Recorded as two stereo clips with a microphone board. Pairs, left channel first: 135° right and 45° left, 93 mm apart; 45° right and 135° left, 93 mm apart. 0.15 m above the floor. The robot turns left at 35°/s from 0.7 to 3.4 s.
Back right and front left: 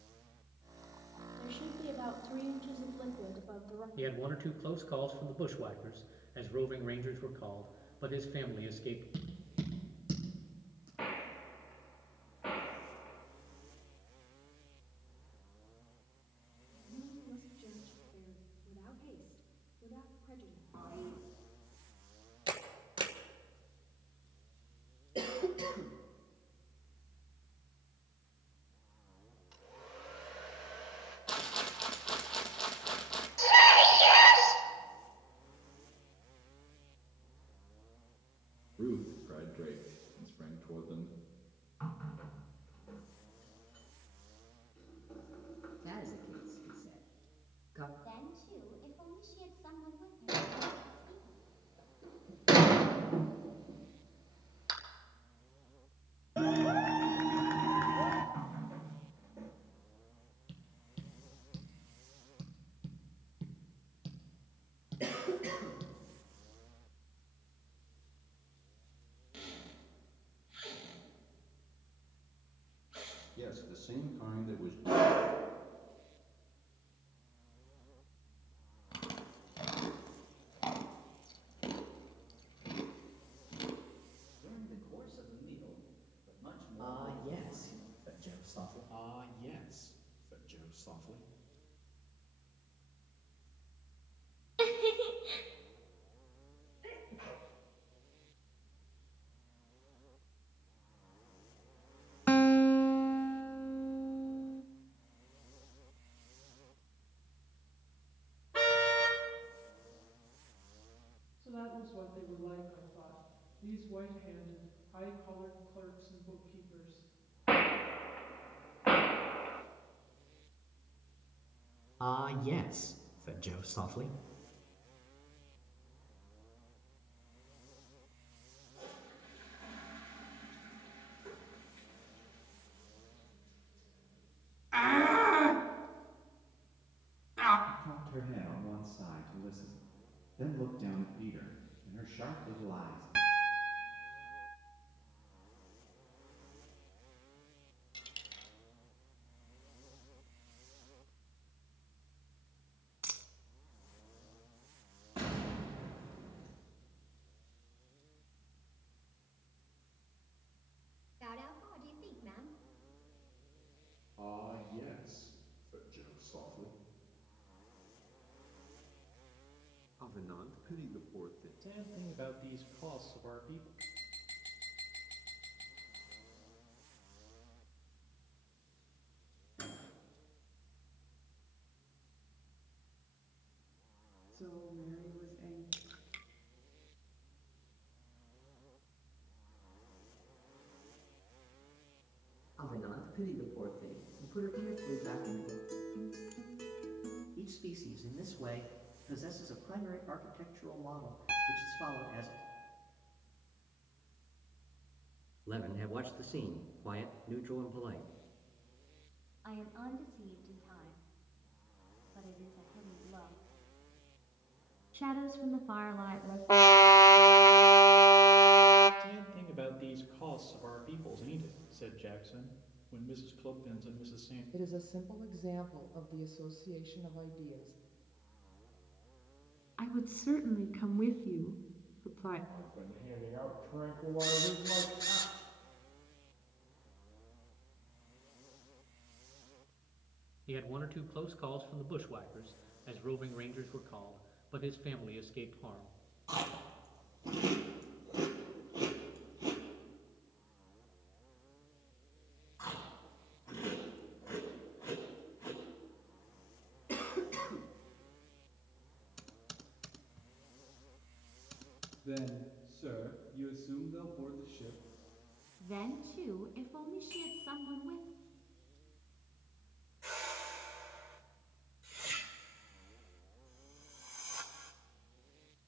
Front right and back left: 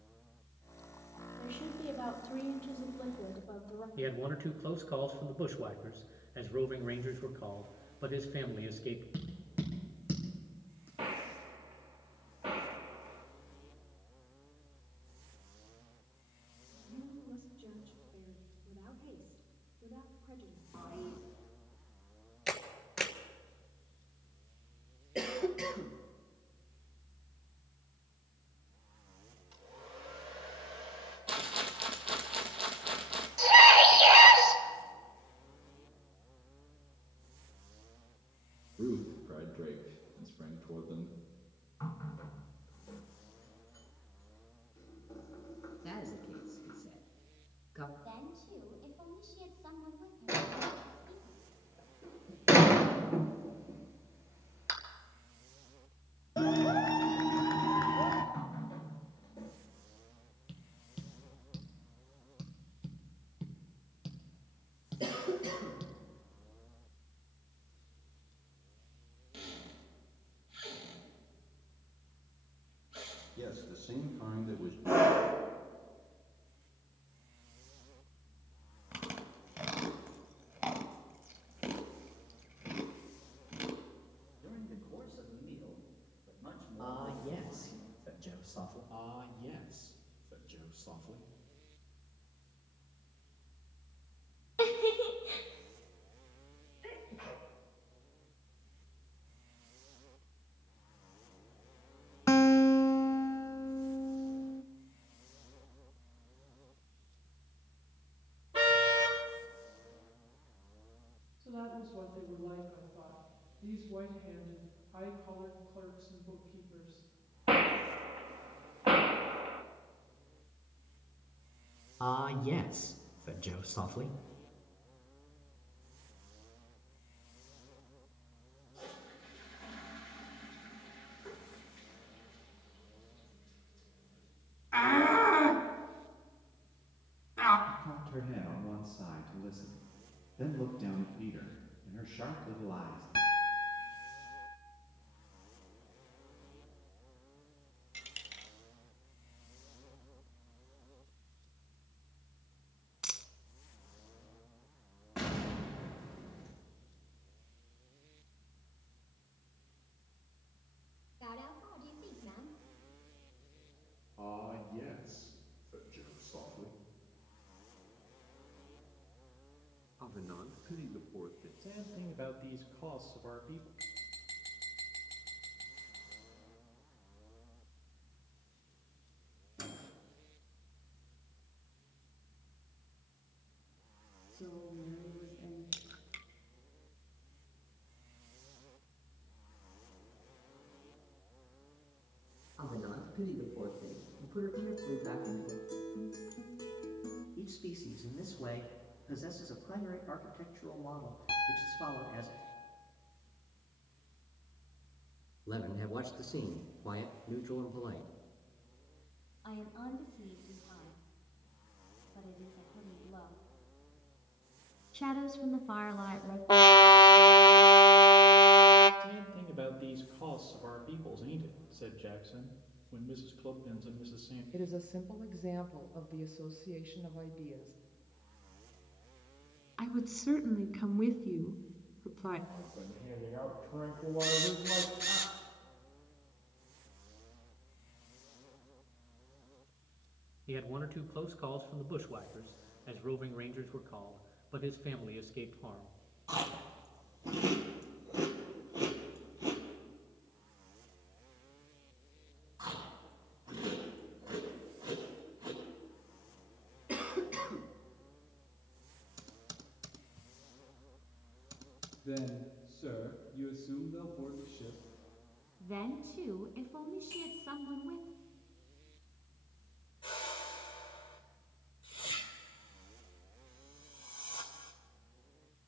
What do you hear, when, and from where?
1.4 s a woman speaking: 70° left, 4.5 m; by 3.9 s straight ahead, 4.5 m
4.0 s a man speaking: 85° left, 2 m
9.1 s tapping: 65° left, 4 m
11.0 s a gunshot: 140° left, 5 m
16.7 s a woman speaking: 155° left, 5 m
20.7 s a toilet flushing: 75° left, 1.3 m
22.5 s a camera shutter: 40° left, 1.5 m
25.1 s a cough: 50° left, 2.5 m
29.5 s a hair dryer: 130° left, 6 m
31.3 s a rattle: 140° left, 1.5 m
33.4 s a scream: 170° left, 2.5 m
38.8 s a man speaking: 110° left, 2.5 m
41.8 s a running tap: 70° right, 1.1 m
45.8 s a man speaking: 45° left, 1.9 m
48.0 s a woman speaking: 165° left, 5 m
50.3 s a door slam: 80° left, 2 m
56.4 s a clap: 10° right, 1.6 m
58.3 s a running tap: 5° right, 1.7 m
60.5 s tapping: 50° left, 2.5 m
65.0 s a cough: 110° left, 3 m
69.3 s a squeak: 125° left, 7.5 m
73.4 s a man speaking: 90° left, 4 m
74.8 s a scream: 70° left, 4.5 m
78.9 s chewing: 165° right, 1.6 m
84.4 s a man speaking: 85° left, 10 m
86.8 s a man speaking: 45° left, 6.5 m
88.9 s a man speaking: 135° left, 4.5 m
94.6 s a giggle: 15° left, 2.5 m
96.8 s a sneeze: 55° left, 6 m
102.3 s a guitar: 80° right, 0.5 m
108.5 s a car horn: 145° left, 7.5 m
111.4 s a woman speaking: 110° left, 8.5 m
117.5 s a gunshot: 145° left, 2.5 m
122.0 s a man speaking: 90° right, 1.4 m
128.7 s a toilet flushing: 40° left, 7.5 m
134.7 s a shout: 30° right, 1.7 m
137.7 s a man speaking: 50° left, 5.5 m
143.2 s a piano: 35° right, 1.0 m
147.9 s a dropped coin: 160° right, 1.4 m
153.0 s a dropped coin: 60° left, 0.5 m
155.2 s an explosion: 50° left, 8.5 m
161.2 s a woman speaking: 15° right, 3.5 m
164.2 s a man speaking: 70° left, 8.5 m
170.0 s a man speaking: 80° left, 1.6 m
171.6 s a man speaking: 85° left, 3 m
173.8 s tapping: 10° left, 2 m
179.6 s a microwave: 160° left, 1.9 m
184.3 s a woman speaking: 10° right, 1.9 m
185.7 s a crack: 95° left, 0.9 m
192.6 s a man speaking: 165° left, 8 m
194.5 s a guitar: 50° right, 1.0 m
197.4 s a man speaking: 5° left, 2.5 m
201.3 s a piano: 30° right, 1.1 m
205.5 s a man speaking: 20° right, 1.8 m
209.4 s a woman speaking: 15° right, 4.5 m
214.9 s a woman speaking: 25° left, 1.1 m
216.5 s a trumpet: 85° right, 0.6 m
219.0 s a man speaking: 135° left, 4 m
224.5 s a woman speaking: 60° left, 2.5 m
229.8 s a woman speaking: 135° right, 1.1 m
232.5 s a man speaking: 70° left, 5 m
234.2 s a drill: 175° right, 1.9 m
240.5 s a man speaking: 105° left, 1.1 m
246.3 s chewing: 90° left, 2.5 m
252.6 s chewing: 165° left, 9.5 m
256.9 s a cough: 175° right, 1.2 m
259.2 s typing on a keyboard: 140° left, 0.8 m
262.0 s a man speaking: 10° left, 3 m
265.6 s a woman speaking: 95° left, 1.2 m
267.1 s a bicycle bell: 115° left, 9 m
270.0 s a whoosh: 15° right, 3 m